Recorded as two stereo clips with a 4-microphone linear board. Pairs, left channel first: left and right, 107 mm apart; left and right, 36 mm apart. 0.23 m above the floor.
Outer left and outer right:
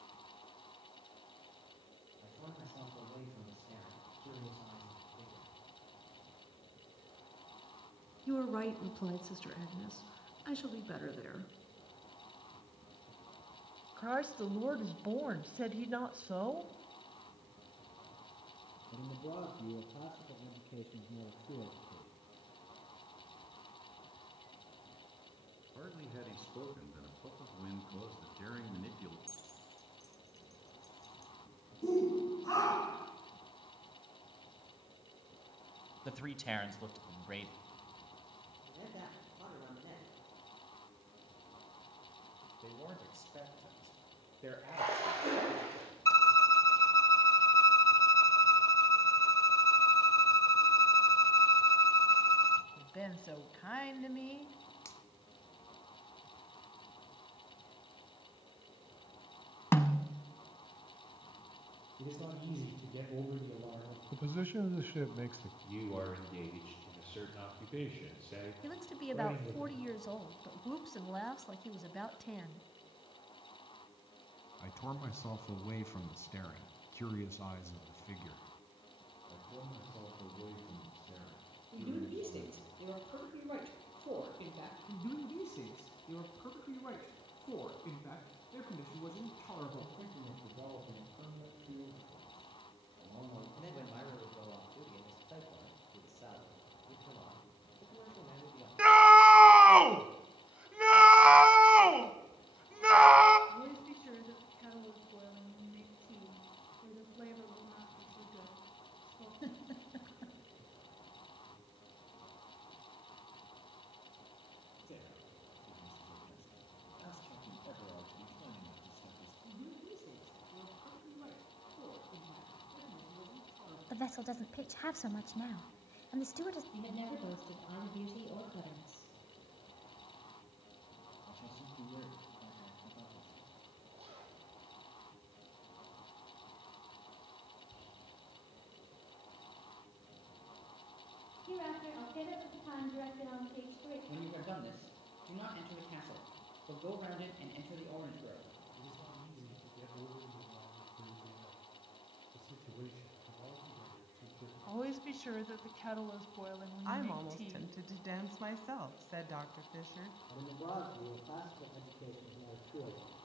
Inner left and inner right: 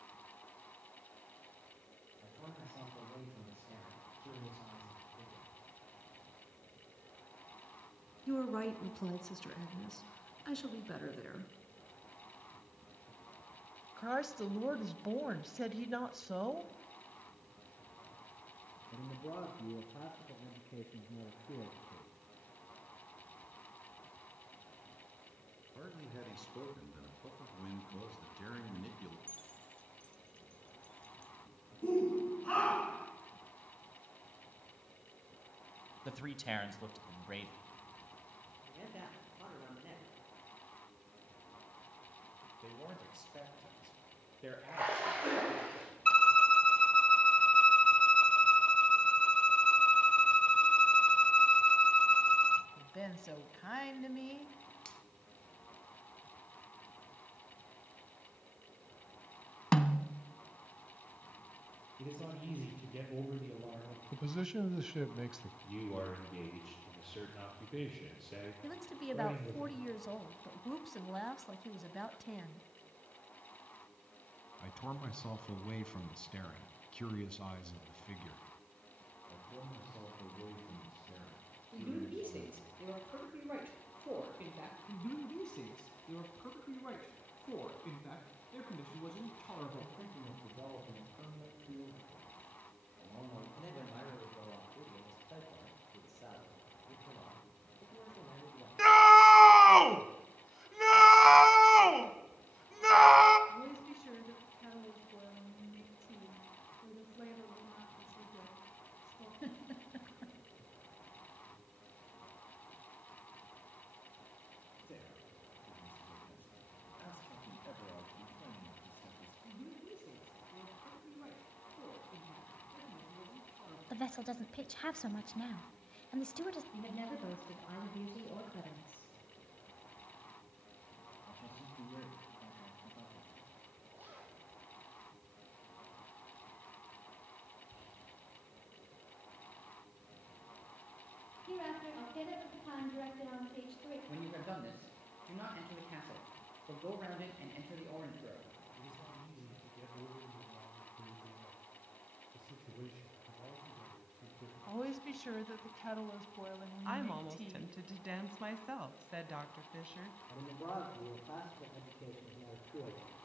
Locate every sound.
2.2 s a man speaking: 80° right, 10 m; by 5.5 s 75° right (ahead or behind), 8.5 m
8.3 s a woman speaking: 10° left (ahead or behind), 2.5 m
14.0 s a woman speaking: 10° right (ahead or behind), 1.1 m
18.9 s a man speaking: 75° left (ahead or behind), 3 m
25.8 s a man speaking: 10° right (ahead or behind), 3 m
29.3 s keys jangling: 35° left (ahead or behind), 1.9 m
31.8 s a shout: 35° left (ahead or behind), 3.5 m
36.0 s a man speaking: 5° left (ahead or behind), 1.5 m
38.7 s a man speaking: 40° right (ahead or behind), 7.5 m
42.6 s a man speaking: 30° right (ahead or behind), 4 m
44.7 s a splash: 75° right (ahead or behind), 8.5 m
46.0 s a violin: 30° left (ahead or behind), 0.6 m
52.8 s a woman speaking: 10° left (ahead or behind), 1.5 m
54.9 s a finger snap: 30° left (ahead or behind), 1.5 m
59.7 s a snare drum: 20° left (ahead or behind), 1.5 m
62.0 s a man speaking: 45° right (ahead or behind), 5.5 m
64.1 s a man speaking: 20° right (ahead or behind), 0.9 m
65.6 s a man speaking: 15° right (ahead or behind), 4.5 m
68.6 s a woman speaking: 5° left (ahead or behind), 1.4 m
74.6 s a man speaking: 25° left (ahead or behind), 1.6 m
79.3 s a man speaking: 15° right (ahead or behind), 6.5 m
81.7 s a man speaking: 60° right (ahead or behind), 6 m
84.9 s a man speaking: 25° left (ahead or behind), 2.5 m
89.7 s a man speaking: 80° right, 8.5 m
93.6 s a man speaking: centre (ahead or behind), 6.5 m
98.8 s a scream: 10° right (ahead or behind), 1.8 m
103.5 s a woman speaking: 15° right (ahead or behind), 5 m
109.4 s a giggle: 40° left (ahead or behind), 1.9 m
114.9 s a man speaking: 75° left (ahead or behind), 5.5 m
119.4 s a man speaking: 35° right (ahead or behind), 3 m
123.9 s a woman speaking: 25° left (ahead or behind), 1.0 m
126.7 s a woman speaking: 70° left (ahead or behind), 4 m
131.3 s a man speaking: 60° left (ahead or behind), 9 m
133.9 s a zipper: 70° right (ahead or behind), 4 m
137.7 s whispering: 75° right (ahead or behind), 7.5 m
141.5 s a woman speaking: 20° left (ahead or behind), 7.5 m
144.1 s a man speaking: 75° right (ahead or behind), 5.5 m
148.8 s a man speaking: 40° right (ahead or behind), 8 m
154.7 s a woman speaking: centre (ahead or behind), 1.5 m
156.8 s a woman speaking: 30° right (ahead or behind), 1.3 m
160.3 s a man speaking: 45° left (ahead or behind), 9 m